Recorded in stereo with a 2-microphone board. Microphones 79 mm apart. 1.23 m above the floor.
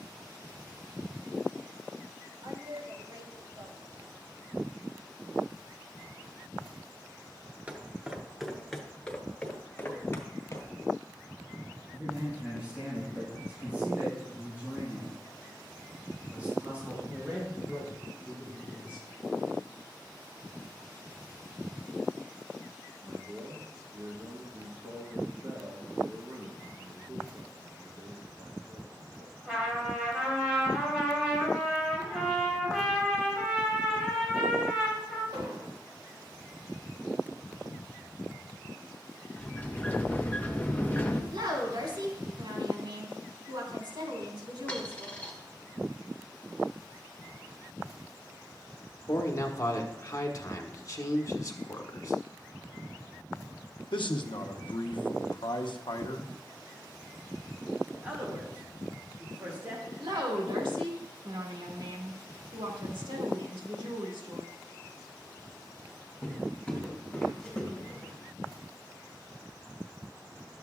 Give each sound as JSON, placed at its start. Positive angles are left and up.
{"t": 2.4, "sound": "a woman speaking", "side_deg": -60, "distance_m": 2.5}
{"t": 7.7, "sound": "footsteps", "side_deg": -20, "distance_m": 1.2}
{"t": 11.9, "sound": "a man speaking", "side_deg": -25, "distance_m": 4.5}
{"t": 17.1, "sound": "a man speaking", "side_deg": -30, "distance_m": 4.0}
{"t": 23.0, "sound": "a man speaking", "side_deg": -45, "distance_m": 1.4}
{"t": 29.4, "sound": "a trumpet", "side_deg": -10, "distance_m": 3.5}
{"t": 35.3, "sound": "an explosion", "side_deg": -60, "distance_m": 1.0}
{"t": 39.4, "sound": "a sliding door", "side_deg": 20, "distance_m": 0.6}
{"t": 41.3, "sound": "a woman speaking", "side_deg": -80, "distance_m": 3.5}
{"t": 44.7, "sound": "a dropped coin", "side_deg": 20, "distance_m": 1.3}
{"t": 49.1, "sound": "a man speaking", "side_deg": 45, "distance_m": 1.2}
{"t": 53.9, "sound": "a man speaking", "side_deg": 80, "distance_m": 0.9}
{"t": 58.0, "sound": "a man speaking", "side_deg": -30, "distance_m": 1.7}
{"t": 60.0, "sound": "a woman speaking", "side_deg": -85, "distance_m": 1.6}
{"t": 66.2, "sound": "footsteps", "side_deg": 10, "distance_m": 4.5}